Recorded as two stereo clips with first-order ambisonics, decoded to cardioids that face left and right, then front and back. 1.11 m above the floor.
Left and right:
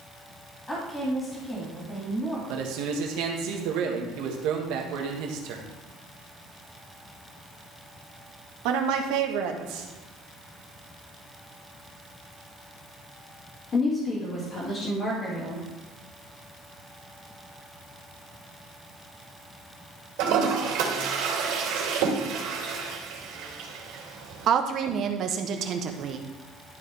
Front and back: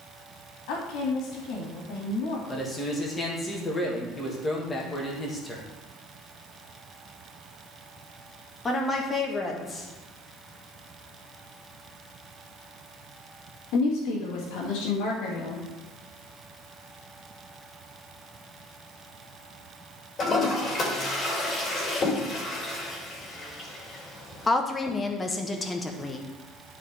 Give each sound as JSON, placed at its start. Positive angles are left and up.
{"t": 0.7, "sound": "a woman speaking", "azimuth_deg": 10, "distance_m": 2.0}
{"t": 2.5, "sound": "a man speaking", "azimuth_deg": -75, "distance_m": 1.5}
{"t": 8.7, "sound": "a woman speaking", "azimuth_deg": -75, "distance_m": 1.2}
{"t": 13.7, "sound": "a woman speaking", "azimuth_deg": 30, "distance_m": 1.8}
{"t": 20.2, "sound": "a toilet flushing", "azimuth_deg": -70, "distance_m": 2.5}
{"t": 24.5, "sound": "a woman speaking", "azimuth_deg": -70, "distance_m": 0.7}